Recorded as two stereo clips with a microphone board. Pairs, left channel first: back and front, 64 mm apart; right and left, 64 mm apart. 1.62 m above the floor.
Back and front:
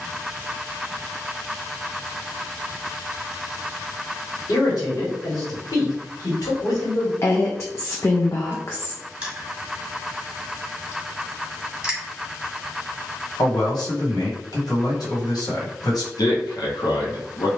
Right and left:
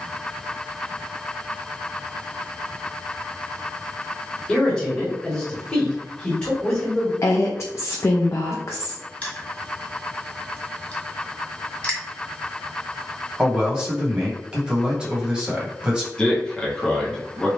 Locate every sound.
4.5 s a man speaking: 165° right, 1.4 m
7.2 s a woman speaking: 135° right, 0.5 m
9.2 s crushing: 50° right, 1.5 m
13.4 s a man speaking: 165° left, 1.3 m
16.2 s a man speaking: 170° right, 1.0 m